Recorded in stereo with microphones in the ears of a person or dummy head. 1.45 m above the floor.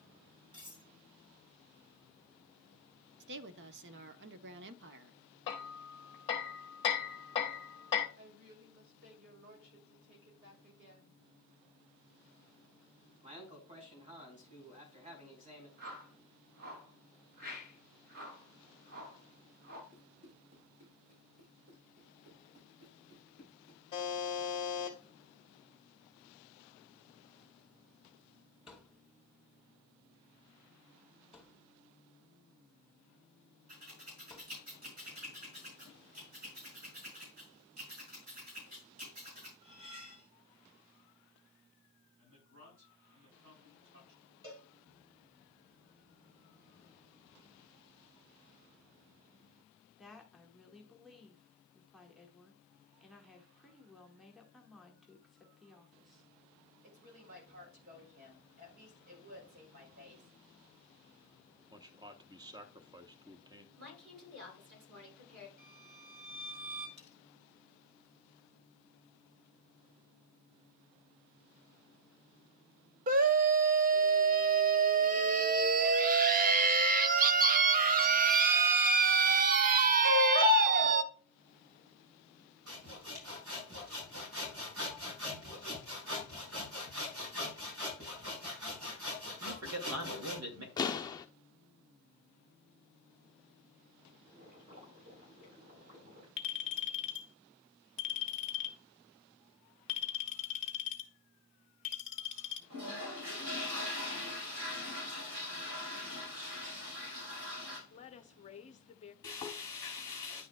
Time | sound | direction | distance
0.5 | cutlery clinking | 20° right (ahead or behind) | 1.4 m
3.2 | a woman speaking | 55° right (ahead or behind) | 0.9 m
5.5 | hammering | 25° left (ahead or behind) | 1.2 m
8.2 | a woman speaking | 70° right (ahead or behind) | 3 m
13.2 | a man speaking | 35° right (ahead or behind) | 4 m
15.8 | a whoosh | 60° right (ahead or behind) | 3 m
19.9 | running footsteps | 30° right (ahead or behind) | 3.5 m
23.9 | a buzzer | 25° left (ahead or behind) | 1.1 m
28.7 | a thud | centre (ahead or behind) | 1.9 m
33.7 | scissors | 40° right (ahead or behind) | 5 m
39.6 | cutlery clinking | 30° right (ahead or behind) | 3 m
42.2 | a man speaking | 70° right (ahead or behind) | 5.5 m
44.4 | a cowbell | 20° right (ahead or behind) | 3 m
50.0 | a woman speaking | centre (ahead or behind) | 1.7 m
56.8 | a woman speaking | 50° right (ahead or behind) | 4 m
61.7 | a man speaking | 15° right (ahead or behind) | 0.8 m
63.8 | a woman speaking | 85° right | 5.5 m
65.6 | a violin | 40° right (ahead or behind) | 1.4 m
67.0 | cutlery clinking | 25° right (ahead or behind) | 0.7 m
73.1 | a scream | 45° right (ahead or behind) | 0.7 m
80.0 | a baby crying | 60° right (ahead or behind) | 3.5 m
82.7 | sawing | 80° right | 5 m
89.4 | a man speaking | 85° right | 2.5 m
90.8 | an explosion | 20° left (ahead or behind) | 0.8 m
94.2 | boiling | 50° right (ahead or behind) | 4 m
96.4 | a clink | 35° left (ahead or behind) | 0.7 m
102.7 | a toilet flushing | 80° right | 4 m
107.9 | a woman speaking | 35° left (ahead or behind) | 0.8 m
109.2 | frying | 20° left (ahead or behind) | 2 m